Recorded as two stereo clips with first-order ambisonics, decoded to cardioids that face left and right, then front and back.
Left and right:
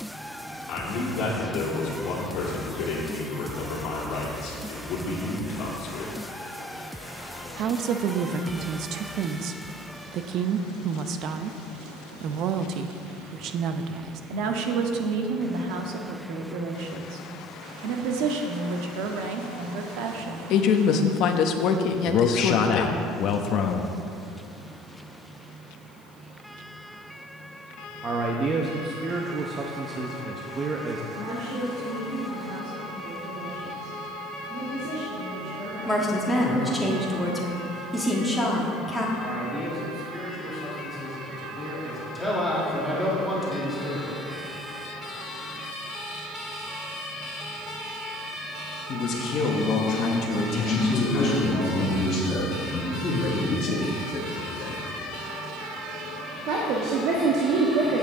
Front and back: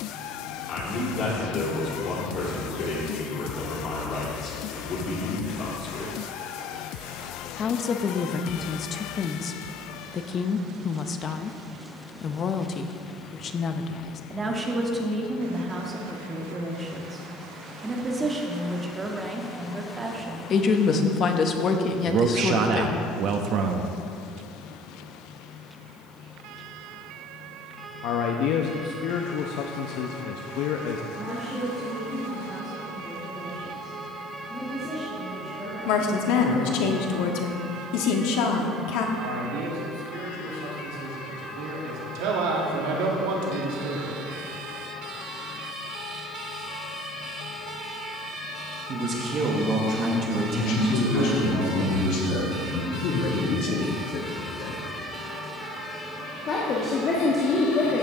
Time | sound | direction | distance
0.7 | a man speaking | 45° left | 2.5 m
7.6 | a woman speaking | 60° right | 0.6 m
14.3 | a woman speaking | 105° right | 1.3 m
20.5 | a woman speaking | 55° left | 0.8 m
22.1 | a man speaking | 135° left | 0.7 m
28.0 | a man speaking | 25° right | 0.7 m
31.1 | a woman speaking | 85° right | 3 m
35.9 | a woman speaking | straight ahead | 1.6 m
39.2 | a man speaking | 165° right | 4.5 m
42.1 | a man speaking | straight behind | 1.7 m
48.9 | a man speaking | 135° left | 1.4 m
50.5 | a man speaking | 35° left | 4.5 m
52.9 | a man speaking | 30° left | 1.5 m
56.5 | a woman speaking | 60° right | 1.3 m